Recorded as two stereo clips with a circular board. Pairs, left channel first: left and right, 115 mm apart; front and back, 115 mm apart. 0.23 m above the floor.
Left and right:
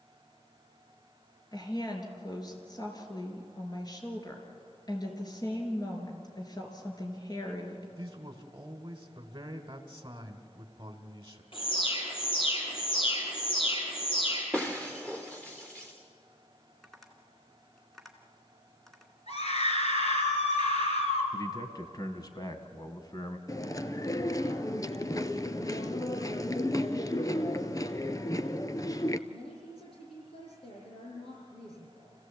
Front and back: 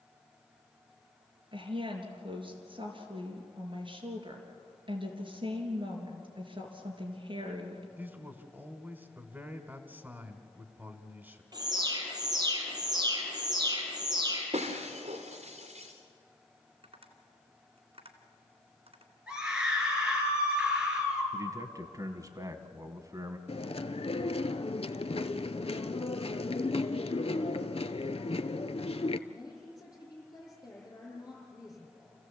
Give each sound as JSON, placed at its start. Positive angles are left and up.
{"t": 1.5, "sound": "a woman speaking", "azimuth_deg": 140, "distance_m": 3.5}
{"t": 8.0, "sound": "a man speaking", "azimuth_deg": -115, "distance_m": 1.5}
{"t": 11.5, "sound": "an alarm", "azimuth_deg": 125, "distance_m": 4.0}
{"t": 14.5, "sound": "breaking glass", "azimuth_deg": 170, "distance_m": 3.0}
{"t": 16.8, "sound": "tapping", "azimuth_deg": 175, "distance_m": 2.0}
{"t": 19.3, "sound": "a scream", "azimuth_deg": 100, "distance_m": 4.5}
{"t": 21.3, "sound": "a man speaking", "azimuth_deg": 130, "distance_m": 1.5}
{"t": 23.5, "sound": "chewing", "azimuth_deg": 30, "distance_m": 0.7}
{"t": 29.3, "sound": "a woman speaking", "azimuth_deg": 55, "distance_m": 7.5}